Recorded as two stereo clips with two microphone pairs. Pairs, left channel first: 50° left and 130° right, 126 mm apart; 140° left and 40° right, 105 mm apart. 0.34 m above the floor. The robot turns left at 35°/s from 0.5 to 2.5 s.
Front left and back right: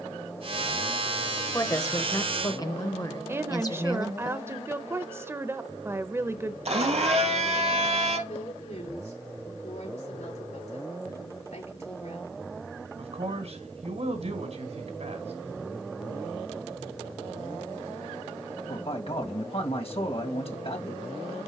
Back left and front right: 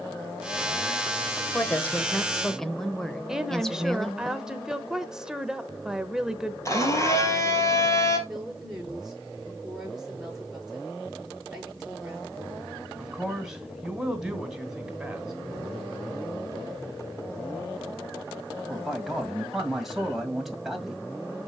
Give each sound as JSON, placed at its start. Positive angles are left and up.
{"t": 1.5, "sound": "a woman speaking", "azimuth_deg": 95, "distance_m": 1.0}
{"t": 3.3, "sound": "a woman speaking", "azimuth_deg": -110, "distance_m": 0.9}
{"t": 6.7, "sound": "a blender", "azimuth_deg": -160, "distance_m": 1.9}
{"t": 8.3, "sound": "a woman speaking", "azimuth_deg": 45, "distance_m": 6.0}
{"t": 13.0, "sound": "a man speaking", "azimuth_deg": -125, "distance_m": 2.5}
{"t": 18.7, "sound": "a man speaking", "azimuth_deg": 50, "distance_m": 2.0}